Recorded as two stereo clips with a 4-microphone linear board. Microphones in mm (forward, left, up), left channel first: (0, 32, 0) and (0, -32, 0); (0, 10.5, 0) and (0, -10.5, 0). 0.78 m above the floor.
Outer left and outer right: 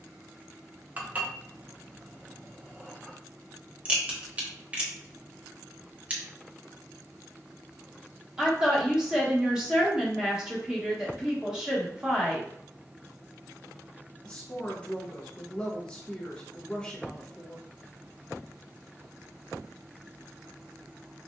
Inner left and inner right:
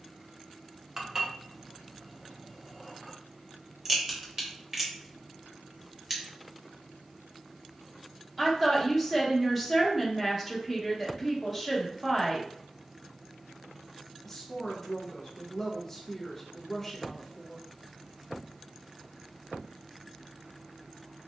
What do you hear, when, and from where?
1.0 s dishes clattering: 25° right (ahead or behind), 0.6 m
3.9 s a crack: 20° right (ahead or behind), 1.0 m
8.4 s a woman speaking: 10° right (ahead or behind), 1.0 m
14.2 s a woman speaking: 15° left (ahead or behind), 1.2 m